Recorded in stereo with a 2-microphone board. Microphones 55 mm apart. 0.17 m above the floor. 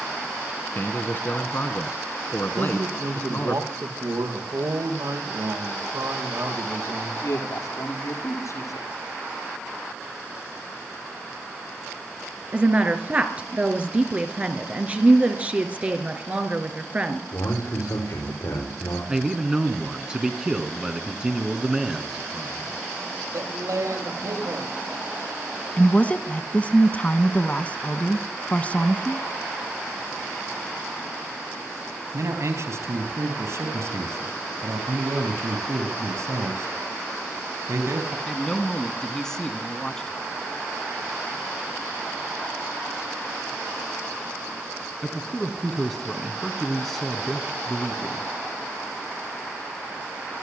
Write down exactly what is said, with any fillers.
Changes are still in progress. For of late, the storm walked the floor the whole night long, crying out in his own. Y el Gastón repeats himself. As a matter of fact, Belle was deeply offended, and she knew that if she had stayed much longer with her friend, wine consumption depends not. I've even known one to be killed by the continual demands upon him. It lay on the table. And was it like this in the time of the last elder, Barsanaphi? Men are anxious to improve their circumstances, but are unwilling to improve themselves. They therefore. At no moment did he see that I watched him. At the foot of Pluto's throne, Hercules saw Death the Reaper.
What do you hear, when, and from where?
0.8 s a man speaking: 40° left (ahead or behind), 1.4 m
2.6 s a man speaking: 70° right (ahead or behind), 4.5 m
7.2 s a man speaking: 70° left (ahead or behind), 4 m
12.5 s a woman speaking: 25° right (ahead or behind), 3 m
17.3 s a man speaking: 75° left (ahead or behind), 6.5 m
19.1 s a man speaking: 15° right (ahead or behind), 2.0 m
23.3 s a woman speaking: 75° right (ahead or behind), 6 m
25.8 s a woman speaking: 25° left (ahead or behind), 1.2 m
32.1 s a man speaking: 60° right (ahead or behind), 4 m
38.3 s a man speaking: 10° left (ahead or behind), 1.2 m
45.0 s a man speaking: 5° left (ahead or behind), 1.8 m